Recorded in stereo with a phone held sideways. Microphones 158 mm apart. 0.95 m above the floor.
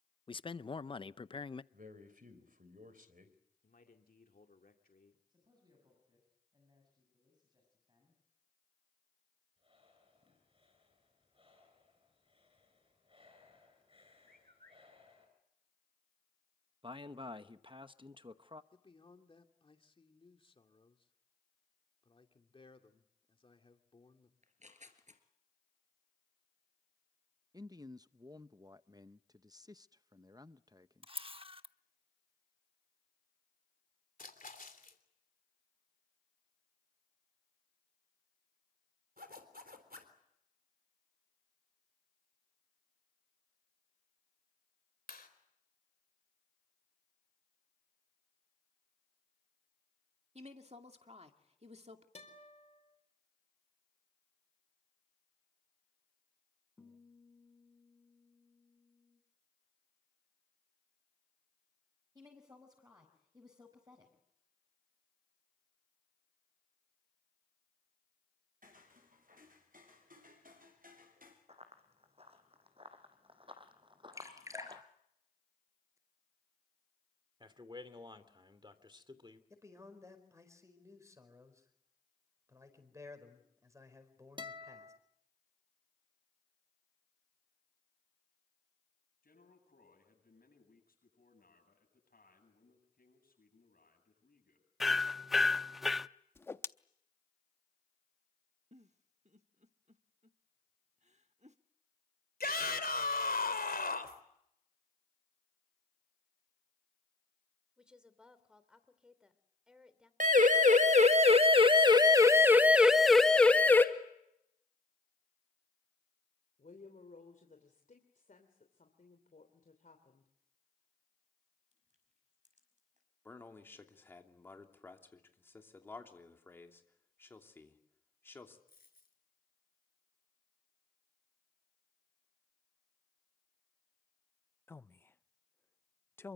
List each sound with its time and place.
0.3 s a man speaking: 35° left (ahead or behind), 0.6 m
1.7 s a man speaking: 65° right (ahead or behind), 3.5 m
3.6 s a man speaking: 70° left (ahead or behind), 2 m
5.3 s a man speaking: 25° right (ahead or behind), 8.5 m
9.6 s breathing: 35° right (ahead or behind), 10 m
14.3 s a bird: 75° right (ahead or behind), 4.5 m
16.8 s a man speaking: 35° right (ahead or behind), 1.0 m
18.7 s a man speaking: 35° left (ahead or behind), 2.5 m
24.4 s tearing paper: 50° right (ahead or behind), 2.5 m
27.5 s a man speaking: 25° right (ahead or behind), 0.5 m
31.0 s a camera shutter: 35° right (ahead or behind), 0.8 m
34.2 s a splash: 65° left (ahead or behind), 3 m
39.2 s a zipper: 75° right (ahead or behind), 3.5 m
45.1 s a clap: 75° left (ahead or behind), 4 m
50.4 s a woman speaking: 45° right (ahead or behind), 2 m
52.1 s a guitar: 45° left (ahead or behind), 4.5 m
56.8 s a guitar: 10° left (ahead or behind), 6.5 m
62.1 s a woman speaking: 25° right (ahead or behind), 5 m
68.6 s footsteps: 65° right (ahead or behind), 9.5 m; by 71.3 s 70° right (ahead or behind), 8 m
71.5 s running footsteps: 45° right (ahead or behind), 3.5 m; by 74.8 s 30° right (ahead or behind), 1.8 m
74.1 s dripping: 20° right (ahead or behind), 3.5 m
77.4 s a man speaking: 30° right (ahead or behind), 2.5 m
79.5 s a man speaking: 20° right (ahead or behind), 4.5 m
84.4 s a guitar: 30° right (ahead or behind), 1.1 m
89.2 s a man speaking: 75° left (ahead or behind), 8.5 m
94.8 s hammering: centre (ahead or behind), 0.5 m
96.3 s a whoosh: 15° left (ahead or behind), 0.6 m
98.7 s a giggle: 50° right (ahead or behind), 1.1 m
102.4 s a shout: 80° left, 3.5 m
107.8 s a woman speaking: 5° right (ahead or behind), 2.5 m
110.2 s a siren: 60° right (ahead or behind), 2 m; by 113.8 s 15° left (ahead or behind), 2 m
116.6 s a woman speaking: 60° left (ahead or behind), 3 m
121.7 s crushing: 55° right (ahead or behind), 5 m
123.2 s a man speaking: 15° left (ahead or behind), 3 m
128.7 s a dropped coin: 85° left, 5 m
134.7 s a man speaking: 15° left (ahead or behind), 0.5 m